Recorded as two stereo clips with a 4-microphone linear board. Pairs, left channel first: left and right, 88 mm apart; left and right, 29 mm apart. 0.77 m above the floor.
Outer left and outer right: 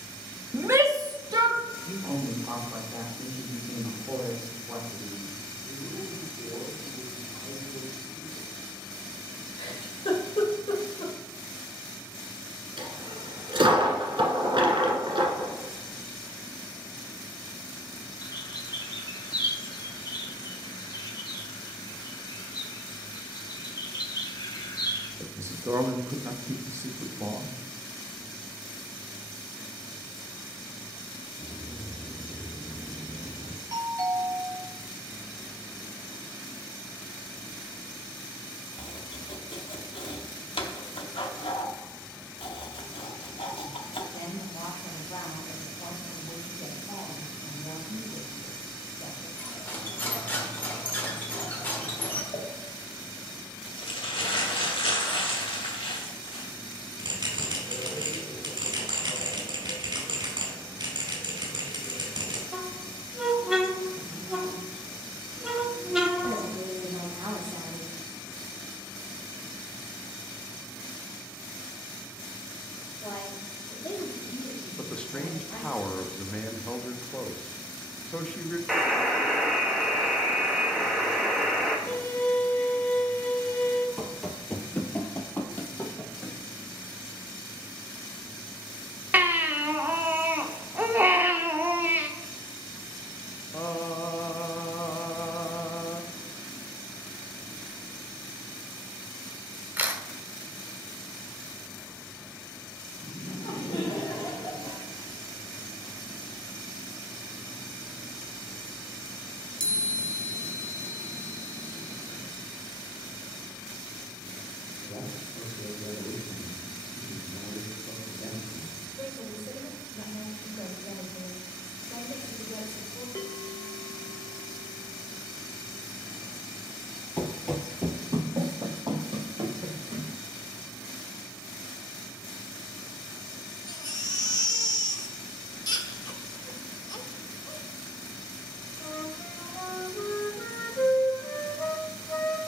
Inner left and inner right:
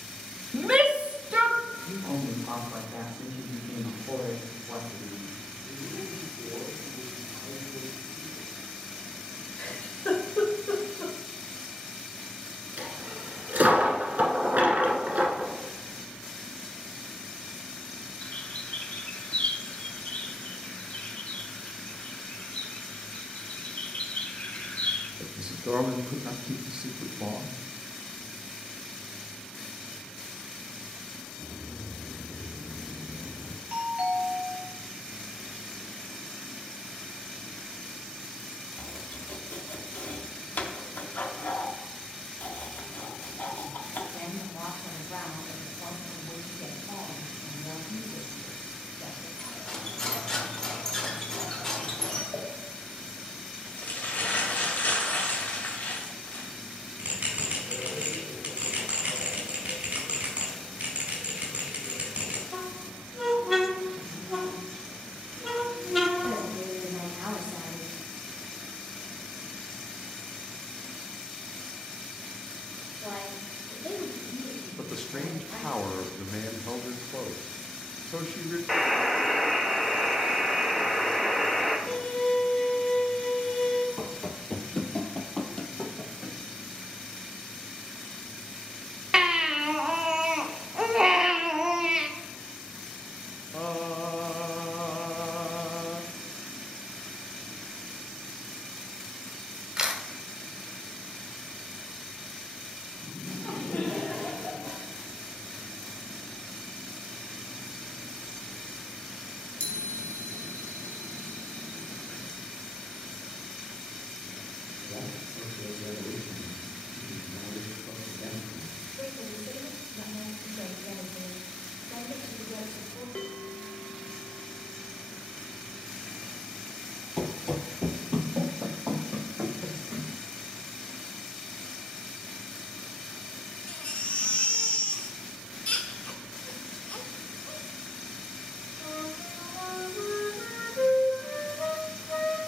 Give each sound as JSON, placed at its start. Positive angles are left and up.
{"t": 0.5, "sound": "a shout", "side_deg": -25, "distance_m": 0.8}
{"t": 1.9, "sound": "a man speaking", "side_deg": -20, "distance_m": 1.7}
{"t": 5.7, "sound": "a man speaking", "side_deg": 30, "distance_m": 1.9}
{"t": 9.6, "sound": "a giggle", "side_deg": 80, "distance_m": 1.5}
{"t": 12.8, "sound": "a dropped coin", "side_deg": -65, "distance_m": 1.4}
{"t": 18.2, "sound": "a bird", "side_deg": 55, "distance_m": 0.8}
{"t": 25.2, "sound": "a man speaking", "side_deg": -30, "distance_m": 0.8}
{"t": 31.4, "sound": "footsteps", "side_deg": 25, "distance_m": 1.6}
{"t": 33.7, "sound": "a doorbell", "side_deg": -45, "distance_m": 1.1}
{"t": 38.8, "sound": "chopping", "side_deg": 75, "distance_m": 0.8}
{"t": 44.1, "sound": "a woman speaking", "side_deg": 55, "distance_m": 1.7}
{"t": 49.4, "sound": "cutlery clinking", "side_deg": 20, "distance_m": 1.3}
{"t": 52.3, "sound": "crumpling", "side_deg": 85, "distance_m": 1.9}
{"t": 57.0, "sound": "a bell", "side_deg": -55, "distance_m": 3.5}
{"t": 62.5, "sound": "a squeak", "side_deg": -5, "distance_m": 0.9}
{"t": 66.2, "sound": "a woman speaking", "side_deg": -35, "distance_m": 1.6}
{"t": 73.0, "sound": "a woman speaking", "side_deg": 45, "distance_m": 1.6}
{"t": 74.8, "sound": "a man speaking", "side_deg": 10, "distance_m": 0.7}
{"t": 78.7, "sound": "a buzzer", "side_deg": -5, "distance_m": 1.1}
{"t": 81.9, "sound": "a violin", "side_deg": 25, "distance_m": 0.7}
{"t": 84.0, "sound": "running footsteps", "side_deg": 0, "distance_m": 1.0}
{"t": 89.1, "sound": "a baby crying", "side_deg": -20, "distance_m": 0.6}
{"t": 93.5, "sound": "singing", "side_deg": 30, "distance_m": 0.6}
{"t": 99.8, "sound": "a camera shutter", "side_deg": -20, "distance_m": 0.9}
{"t": 103.0, "sound": "laughter", "side_deg": 45, "distance_m": 2.0}
{"t": 109.6, "sound": "a chime", "side_deg": 60, "distance_m": 2.0}
{"t": 114.8, "sound": "a man speaking", "side_deg": 55, "distance_m": 1.8}
{"t": 118.9, "sound": "a woman speaking", "side_deg": 30, "distance_m": 2.5}
{"t": 123.2, "sound": "a bell", "side_deg": 35, "distance_m": 0.7}
{"t": 127.2, "sound": "running footsteps", "side_deg": 20, "distance_m": 0.8}
{"t": 133.7, "sound": "a baby crying", "side_deg": 50, "distance_m": 0.8}
{"t": 138.8, "sound": "a flute", "side_deg": 20, "distance_m": 1.0}